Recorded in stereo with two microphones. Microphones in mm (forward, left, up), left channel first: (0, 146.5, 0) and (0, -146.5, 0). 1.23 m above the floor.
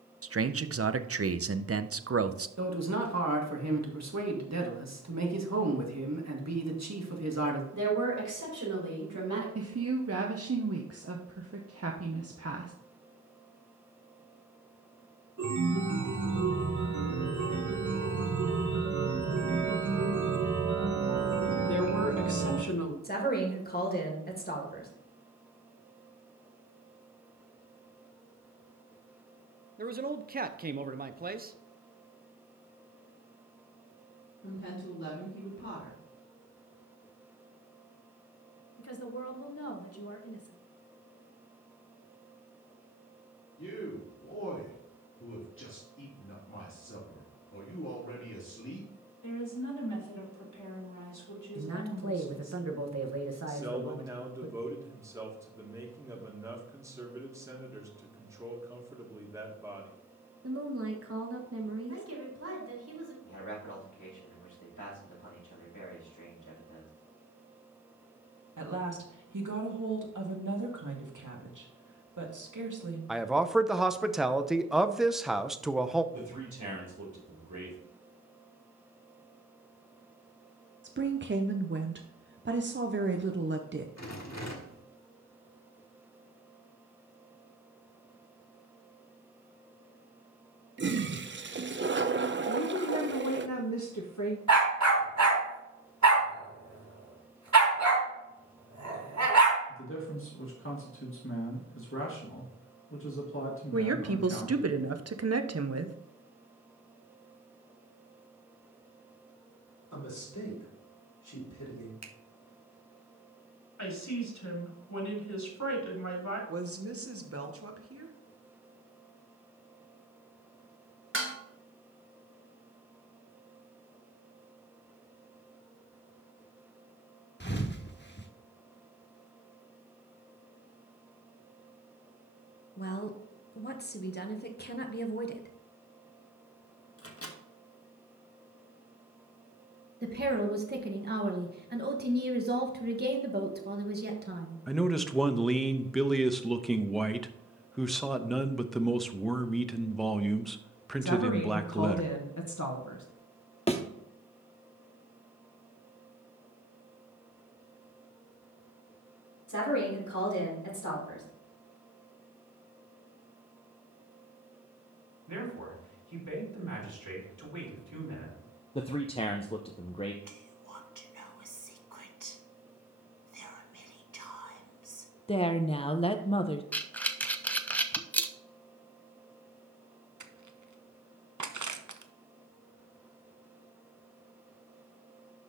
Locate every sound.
0.2 s a man speaking: 50° right (ahead or behind), 0.5 m
2.6 s a man speaking: 60° right (ahead or behind), 1.8 m
7.7 s a woman speaking: 85° right, 4 m
9.6 s a woman speaking: 50° right (ahead or behind), 0.8 m
15.4 s a chime: 70° right (ahead or behind), 1.1 m
21.6 s a woman speaking: 75° left (ahead or behind), 1.3 m
23.0 s a woman speaking: 30° left (ahead or behind), 1.9 m
29.8 s a man speaking: 30° right (ahead or behind), 0.5 m
34.4 s a woman speaking: 40° left (ahead or behind), 3 m
38.8 s a woman speaking: 50° left (ahead or behind), 1.6 m
43.6 s a man speaking: 40° left (ahead or behind), 2.5 m
49.2 s a woman speaking: 85° left, 5 m
51.5 s a man speaking: 60° right (ahead or behind), 1.5 m
53.5 s a man speaking: 10° right (ahead or behind), 1.8 m
60.4 s a woman speaking: 50° right (ahead or behind), 1.2 m
61.9 s a woman speaking: 55° right (ahead or behind), 5 m
63.2 s a man speaking: 85° left, 4.5 m
68.6 s a woman speaking: 85° right, 2 m
73.1 s a man speaking: centre (ahead or behind), 0.6 m
76.1 s a man speaking: 90° right, 3.5 m
80.8 s a woman speaking: 40° right (ahead or behind), 0.6 m
84.0 s a rattle: 60° left (ahead or behind), 1.3 m
90.8 s a toilet flushing: 40° right (ahead or behind), 0.5 m
92.5 s a woman speaking: 70° left (ahead or behind), 1.2 m
94.5 s a dog barking: 70° right (ahead or behind), 3 m
99.7 s a man speaking: 45° left (ahead or behind), 1.7 m
103.7 s a woman speaking: 55° right (ahead or behind), 0.8 m
109.9 s a man speaking: 90° left, 4 m
112.0 s a finger snap: 60° right (ahead or behind), 0.9 m
113.8 s a woman speaking: 65° left (ahead or behind), 3 m
116.5 s a woman speaking: 50° right (ahead or behind), 1.3 m
121.1 s dishes clattering: 40° right (ahead or behind), 1.3 m
127.4 s a thud: 35° left (ahead or behind), 0.9 m
132.8 s a woman speaking: 35° left (ahead or behind), 1.1 m
137.0 s a microwave: 50° left (ahead or behind), 1.1 m
140.0 s a woman speaking: 35° right (ahead or behind), 1.5 m
144.7 s a man speaking: centre (ahead or behind), 0.8 m
151.0 s a woman speaking: 70° left (ahead or behind), 0.9 m
153.7 s a thud: 20° left (ahead or behind), 0.9 m
159.5 s a woman speaking: 75° left (ahead or behind), 4.5 m
165.3 s a man speaking: 80° right, 4.5 m
168.8 s a man speaking: 20° left (ahead or behind), 0.6 m
170.2 s whispering: 90° right, 1.2 m
175.3 s a woman speaking: 20° left (ahead or behind), 0.6 m
176.7 s breathing: 5° left (ahead or behind), 0.5 m
180.2 s crushing: 75° right (ahead or behind), 0.8 m